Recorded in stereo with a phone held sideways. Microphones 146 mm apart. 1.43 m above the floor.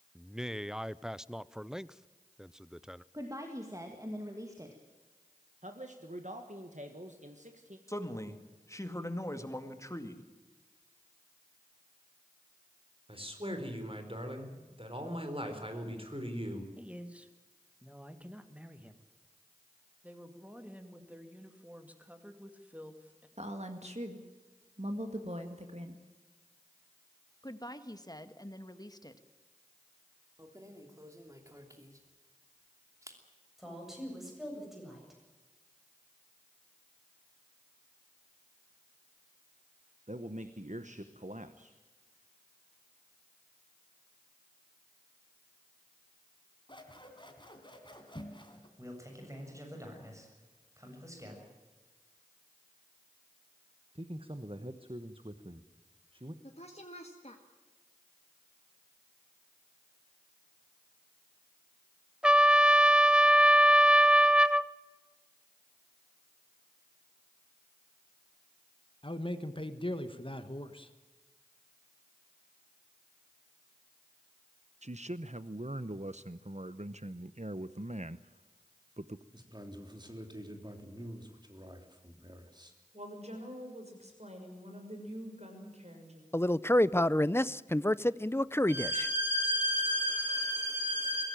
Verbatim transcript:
Nay, I pass not for length, answered the tenor. Goodbye, he said, and then released it. Published the Rudolphine Tables in sixteen... Suddenly, she heard a noise among the tree. I swear to you, my darling, that all my life I will be true to you. He is. No, I cannot marry him. They were brought in with their uniforms covered with filth. It's all untrue, mumbled the boy with a grin. Goodbye, he said, and then released it. Opening and closing my card keys. Saul, too, was filled with delight. That will make the airship collapse. We'll take advantage of the darkness. Come to the skiff. Taking some of the head servants with her, she went... I would make him pay dearly for that horse. She should have learned a lesson from her adventure in the air with the man, but the... His plans were facilitated by the news which arrived from Paris. While the general was explaining one of the new gun carriages... A little curry powder in this converts it into a curry dish.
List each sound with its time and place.
0.1 s a man speaking: 5° right (ahead or behind), 0.6 m
3.1 s a woman speaking: 25° right (ahead or behind), 2 m
5.6 s a man speaking: 65° right (ahead or behind), 1.8 m
7.9 s a man speaking: 20° left (ahead or behind), 2 m
13.1 s a man speaking: 45° right (ahead or behind), 4 m
16.8 s a man speaking: 10° right (ahead or behind), 2 m
20.0 s a woman speaking: 10° right (ahead or behind), 2.5 m
23.4 s a woman speaking: 55° right (ahead or behind), 2 m
27.4 s a woman speaking: 30° left (ahead or behind), 1.4 m
30.4 s keys jangling: 25° right (ahead or behind), 2.5 m
33.6 s a woman speaking: centre (ahead or behind), 8 m
40.1 s a man speaking: 65° right (ahead or behind), 1.1 m
46.7 s scissors: 35° left (ahead or behind), 2.5 m
48.8 s a man speaking: 25° right (ahead or behind), 7 m
54.0 s a man speaking: 40° right (ahead or behind), 1.1 m
56.4 s a woman speaking: 50° left (ahead or behind), 1.8 m
62.2 s a trumpet: 5° right (ahead or behind), 0.5 m
69.0 s a man speaking: 40° left (ahead or behind), 1.4 m
74.8 s a man speaking: 55° right (ahead or behind), 0.7 m
79.3 s a man speaking: 35° right (ahead or behind), 3.5 m
82.9 s a woman speaking: 55° right (ahead or behind), 6.5 m
86.3 s a man speaking: 20° left (ahead or behind), 0.5 m
88.7 s a violin: 15° right (ahead or behind), 9 m